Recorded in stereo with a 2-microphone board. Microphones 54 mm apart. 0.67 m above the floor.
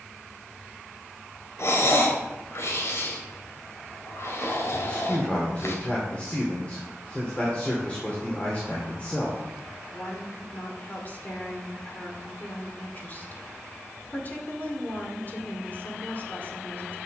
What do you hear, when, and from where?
1.6 s breathing: 60° left (ahead or behind), 2.5 m
4.8 s a man speaking: 25° left (ahead or behind), 2.5 m
9.9 s a woman speaking: 35° left (ahead or behind), 2.5 m